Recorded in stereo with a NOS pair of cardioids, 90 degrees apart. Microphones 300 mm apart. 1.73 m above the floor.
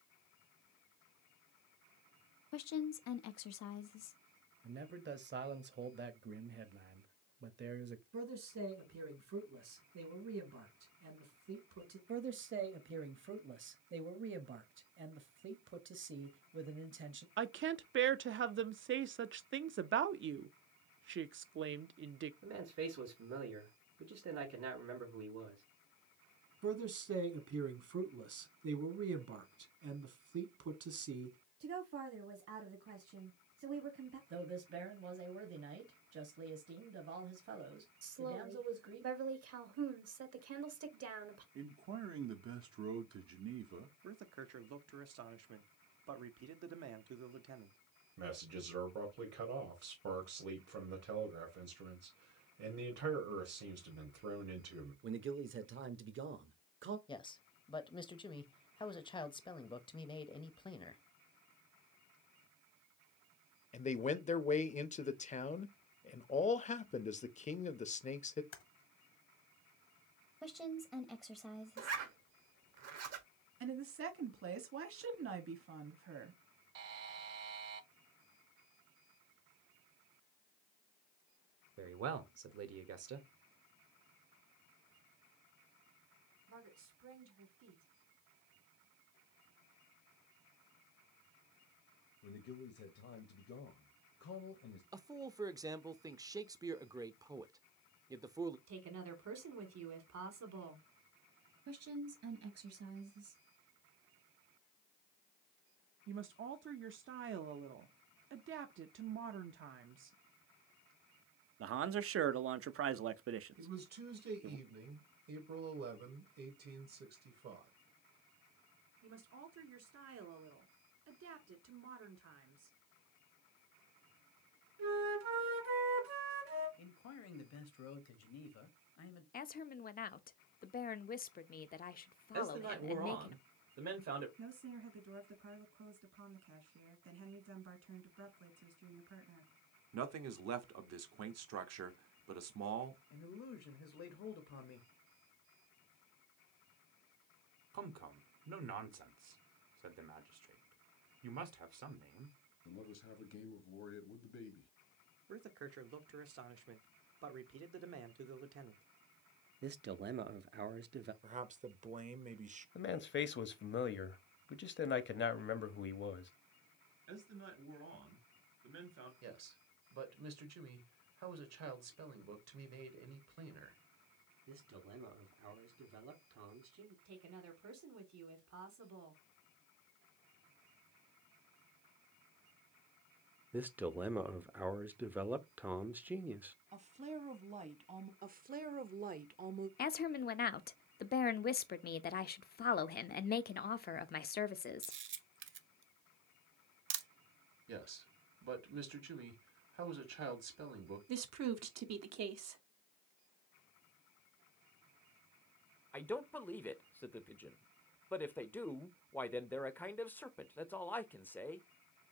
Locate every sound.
2.5 s a woman speaking: 70° left, 0.5 m
4.6 s a man speaking: 40° right, 0.9 m
8.1 s a man speaking: 70° right, 2 m
12.1 s a man speaking: 45° right, 1.0 m
17.4 s a woman speaking: 45° right, 0.5 m
22.4 s a man speaking: 70° right, 1.8 m
26.6 s a man speaking: 55° right, 1.4 m
31.6 s a woman speaking: 55° right, 1.3 m
34.3 s a man speaking: 60° right, 1.4 m
38.0 s a woman speaking: 60° right, 1.2 m
41.5 s a man speaking: 55° right, 0.7 m
44.0 s a man speaking: 65° right, 0.8 m
48.2 s a man speaking: 65° right, 1.4 m
55.0 s a man speaking: 45° right, 0.8 m
57.1 s a man speaking: 15° left, 0.7 m
63.7 s a man speaking: 25° left, 0.6 m
68.5 s typing on a keyboard: 65° left, 1.2 m
70.4 s a woman speaking: 5° right, 0.7 m
71.8 s a zipper: 65° right, 1.2 m
73.6 s a woman speaking: 50° right, 1.2 m
76.8 s a buzzer: 60° right, 0.6 m
81.8 s a man speaking: 60° right, 1.0 m
86.5 s a woman speaking: 70° right, 1.9 m
92.2 s a man speaking: 65° left, 1.1 m
94.9 s a man speaking: 15° right, 0.6 m
98.7 s a woman speaking: 65° right, 2 m
101.7 s a woman speaking: 65° right, 2 m
106.1 s a woman speaking: 45° right, 0.6 m
111.6 s a man speaking: 50° right, 0.6 m
113.6 s a man speaking: 65° right, 1.4 m
119.0 s a woman speaking: 65° right, 2.0 m
124.8 s a flute: 70° right, 2 m
126.8 s a man speaking: 65° left, 1.2 m
129.3 s a woman speaking: 30° left, 0.5 m
132.3 s a man speaking: 60° right, 1.2 m
134.4 s a woman speaking: 60° right, 1.6 m
139.9 s a man speaking: 65° right, 1.0 m
143.1 s a man speaking: 60° left, 0.9 m
147.7 s a man speaking: 65° right, 1.1 m
152.7 s a man speaking: 70° left, 1.3 m
155.3 s a man speaking: 55° right, 0.8 m
159.6 s a man speaking: 40° right, 0.5 m
161.2 s a man speaking: 25° right, 0.7 m
162.8 s a man speaking: 40° left, 0.8 m
167.1 s a man speaking: 65° right, 2 m
169.2 s a man speaking: 70° right, 1.4 m
174.5 s a man speaking: 65° right, 1.9 m
177.1 s a woman speaking: 70° right, 1.9 m
183.5 s a man speaking: 5° right, 0.5 m
186.7 s a woman speaking: 25° right, 0.9 m
188.2 s a woman speaking: 35° right, 0.7 m
189.8 s a woman speaking: 35° left, 0.5 m
194.8 s a camera shutter: 45° right, 0.6 m
197.7 s a man speaking: 70° right, 1.8 m
201.1 s a woman speaking: 70° right, 0.9 m
205.9 s a man speaking: 5° left, 0.6 m